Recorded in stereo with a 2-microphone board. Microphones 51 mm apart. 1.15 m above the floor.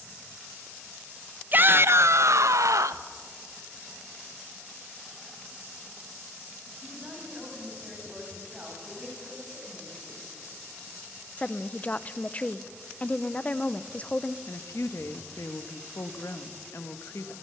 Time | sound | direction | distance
1.5 | a shout | 35° right (ahead or behind) | 0.8 m
6.8 | a woman speaking | 15° right (ahead or behind) | 9.5 m
11.4 | a woman speaking | 30° left (ahead or behind) | 0.8 m
14.5 | a woman speaking | 65° left (ahead or behind) | 1.6 m